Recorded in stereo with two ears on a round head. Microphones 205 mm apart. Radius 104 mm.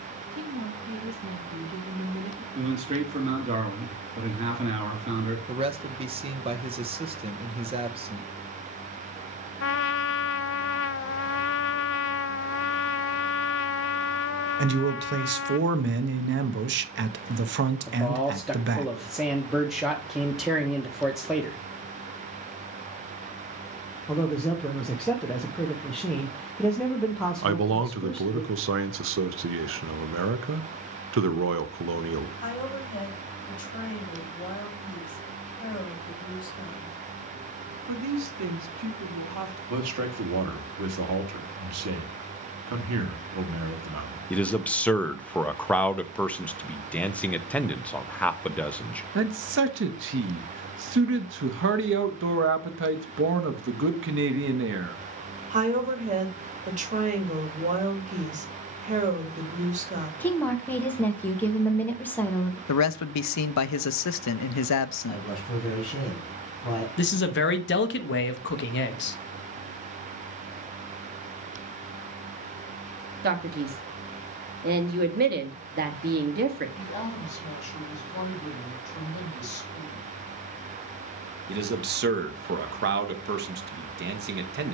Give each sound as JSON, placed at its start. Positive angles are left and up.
{"t": 0.3, "sound": "a woman speaking", "side_deg": -60, "distance_m": 1.7}
{"t": 2.5, "sound": "a man speaking", "side_deg": -30, "distance_m": 2.5}
{"t": 5.5, "sound": "a man speaking", "side_deg": -25, "distance_m": 0.8}
{"t": 9.6, "sound": "a trumpet", "side_deg": 55, "distance_m": 0.7}
{"t": 14.6, "sound": "a man speaking", "side_deg": -50, "distance_m": 0.9}
{"t": 17.9, "sound": "a man speaking", "side_deg": 0, "distance_m": 1.0}
{"t": 24.1, "sound": "a man speaking", "side_deg": 5, "distance_m": 1.1}
{"t": 27.4, "sound": "a man speaking", "side_deg": -55, "distance_m": 0.9}
{"t": 32.4, "sound": "a woman speaking", "side_deg": 35, "distance_m": 4.5}
{"t": 37.9, "sound": "a woman speaking", "side_deg": -75, "distance_m": 1.5}
{"t": 39.7, "sound": "a man speaking", "side_deg": -75, "distance_m": 1.8}
{"t": 44.3, "sound": "a man speaking", "side_deg": 5, "distance_m": 0.7}
{"t": 49.1, "sound": "a man speaking", "side_deg": -50, "distance_m": 1.1}
{"t": 55.5, "sound": "a woman speaking", "side_deg": -30, "distance_m": 1.8}
{"t": 60.2, "sound": "a woman speaking", "side_deg": 10, "distance_m": 1.3}
{"t": 62.7, "sound": "a man speaking", "side_deg": 75, "distance_m": 0.5}
{"t": 65.1, "sound": "a man speaking", "side_deg": 60, "distance_m": 3.5}
{"t": 67.0, "sound": "a man speaking", "side_deg": 50, "distance_m": 1.0}
{"t": 73.2, "sound": "a man speaking", "side_deg": -40, "distance_m": 1.5}
{"t": 76.8, "sound": "a woman speaking", "side_deg": 30, "distance_m": 4.5}
{"t": 81.5, "sound": "a man speaking", "side_deg": -45, "distance_m": 1.1}